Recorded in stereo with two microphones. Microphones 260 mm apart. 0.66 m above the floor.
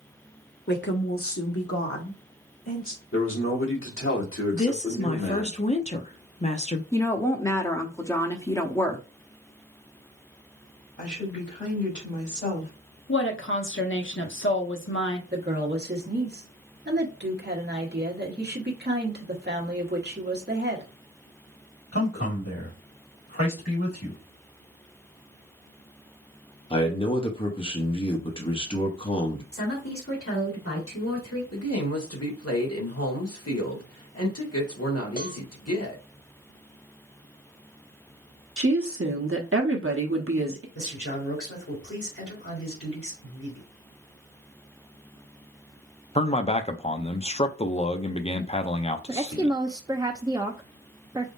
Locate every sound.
0.7 s a woman speaking: 40° left (ahead or behind), 0.9 m; by 3.0 s 50° left (ahead or behind), 1.8 m
3.1 s a man speaking: 55° left (ahead or behind), 1.7 m
4.5 s a woman speaking: 25° left (ahead or behind), 0.5 m
6.9 s a woman speaking: 10° left (ahead or behind), 0.9 m
11.0 s a woman speaking: 45° left (ahead or behind), 1.8 m
13.1 s a woman speaking: 50° left (ahead or behind), 0.8 m
15.3 s a woman speaking: 40° right (ahead or behind), 1.3 m
21.9 s a man speaking: 60° left (ahead or behind), 2 m
26.7 s a man speaking: 20° left (ahead or behind), 1.0 m
29.5 s a woman speaking: 60° left (ahead or behind), 1.9 m
31.5 s a woman speaking: 65° left (ahead or behind), 1.4 m
35.2 s a cowbell: 35° left (ahead or behind), 1.2 m
38.6 s a woman speaking: 55° right (ahead or behind), 1.1 m
40.8 s a man speaking: 55° left (ahead or behind), 2 m
46.1 s a man speaking: 25° left (ahead or behind), 0.5 m
49.1 s a woman speaking: 15° right (ahead or behind), 0.5 m